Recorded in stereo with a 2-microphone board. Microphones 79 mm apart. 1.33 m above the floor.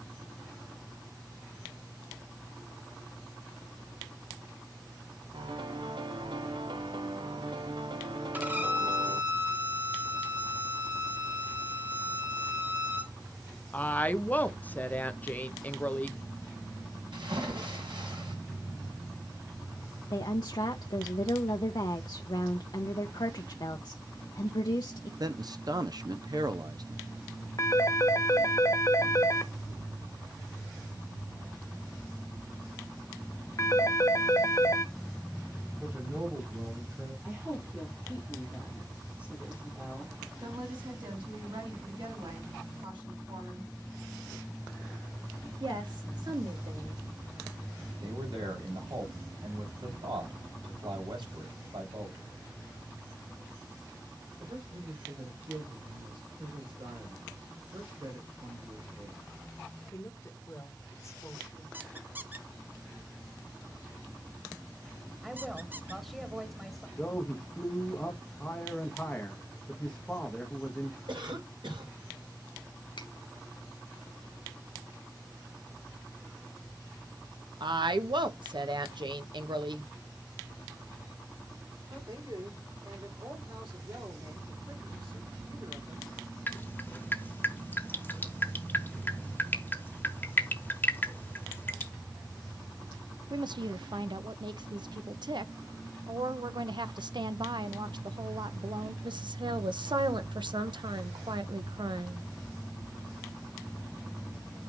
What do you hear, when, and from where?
5.3 s a piano: 75° right (ahead or behind), 0.6 m
8.3 s a violin: 25° right (ahead or behind), 1.1 m
13.7 s a woman speaking: 20° left (ahead or behind), 0.6 m
17.1 s a splash: 80° right, 5.5 m
20.1 s a woman speaking: 60° left (ahead or behind), 0.6 m
25.2 s a man speaking: 55° right (ahead or behind), 0.8 m
27.6 s a phone ringing: 40° left (ahead or behind), 0.5 m
35.8 s a man speaking: 25° right (ahead or behind), 3 m
37.2 s a woman speaking: 20° right (ahead or behind), 2.5 m
40.4 s a woman speaking: 85° right, 6 m
45.6 s a woman speaking: 65° right (ahead or behind), 2.0 m
48.0 s a man speaking: 80° right, 4 m
54.4 s a man speaking: 85° right, 4.5 m
59.9 s a woman speaking: 35° left (ahead or behind), 2 m
61.7 s a squeak: 25° right (ahead or behind), 0.6 m
65.2 s a woman speaking: 10° right (ahead or behind), 1.2 m
67.0 s a man speaking: 15° left (ahead or behind), 1.3 m
71.1 s a cough: 80° right, 2.5 m
73.0 s a finger snap: 75° left (ahead or behind), 1.8 m
77.6 s a woman speaking: 75° right (ahead or behind), 1.0 m
81.9 s a man speaking: 65° right (ahead or behind), 3.5 m
86.5 s dripping: 25° left (ahead or behind), 1.2 m
93.3 s a woman speaking: 70° right (ahead or behind), 0.6 m
99.0 s a woman speaking: 80° right, 0.7 m